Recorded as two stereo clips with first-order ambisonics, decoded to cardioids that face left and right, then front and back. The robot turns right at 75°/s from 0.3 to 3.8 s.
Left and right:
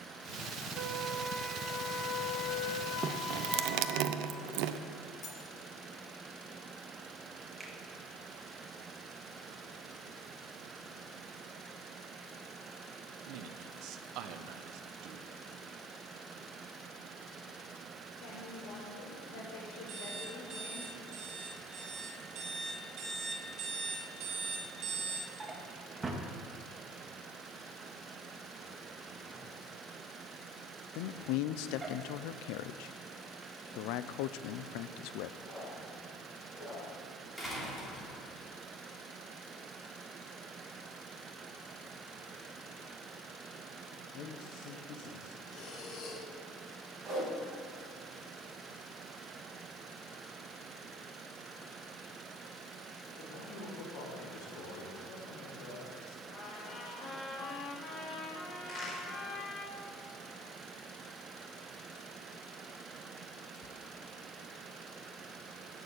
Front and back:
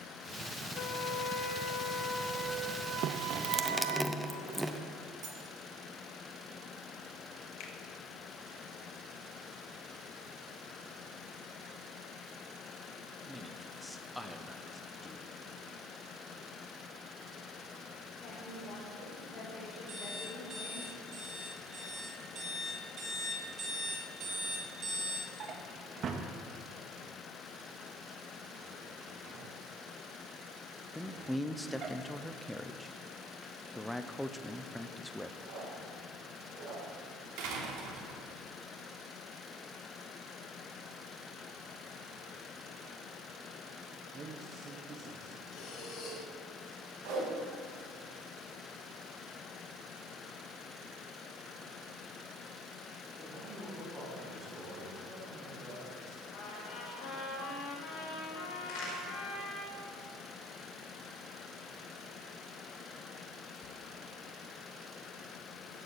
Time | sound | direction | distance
0.8 | a flute | 50° right | 0.8 m
3.0 | dripping | 150° right | 0.6 m
5.2 | cutlery clinking | 140° left | 2.5 m
7.6 | a finger snap | 15° right | 1.2 m
13.3 | a man speaking | 85° right | 0.8 m
18.2 | a woman speaking | 65° left | 6 m
19.9 | an alarm clock | 125° right | 2 m
25.4 | a drawer | 150° right | 1.1 m
30.9 | a man speaking | 85° left | 0.6 m
35.4 | a squeak | 165° left | 4 m
37.4 | a door slam | straight behind | 3 m
44.1 | a man speaking | 115° left | 1.3 m
45.5 | breathing | 45° left | 3 m
47.0 | a whoosh | 160° right | 5.5 m
53.2 | a man speaking | 95° left | 4 m
56.3 | a trumpet | 25° left | 3.5 m
58.6 | a crack | 25° left | 4.5 m
63.5 | tearing paper | 65° left | 1.8 m